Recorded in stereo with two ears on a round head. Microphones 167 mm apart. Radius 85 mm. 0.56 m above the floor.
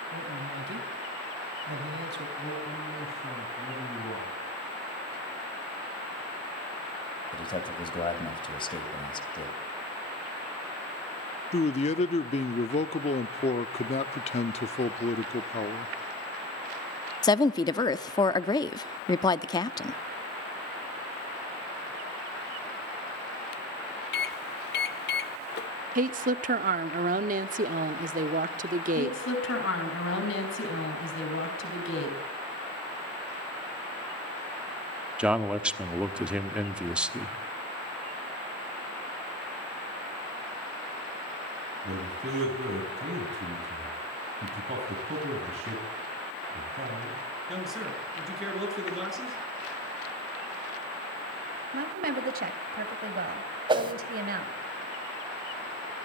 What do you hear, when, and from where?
0.1 s a man speaking: 65° right (ahead or behind), 3.5 m
2.4 s a man speaking: 20° left (ahead or behind), 4 m
7.3 s a man speaking: 25° left (ahead or behind), 3 m
11.5 s a man speaking: 35° left (ahead or behind), 0.7 m
17.2 s a woman speaking: 20° left (ahead or behind), 0.6 m
24.1 s a microwave: 60° left (ahead or behind), 0.8 m
25.9 s a woman speaking: 45° right (ahead or behind), 0.9 m
28.9 s a woman speaking: 75° left (ahead or behind), 5.5 m
35.2 s a man speaking: 5° right (ahead or behind), 1.1 m
41.8 s a man speaking: 40° right (ahead or behind), 5.5 m
47.5 s a man speaking: centre (ahead or behind), 7 m
51.7 s a woman speaking: 50° right (ahead or behind), 3 m
53.7 s a whoosh: 25° right (ahead or behind), 2.5 m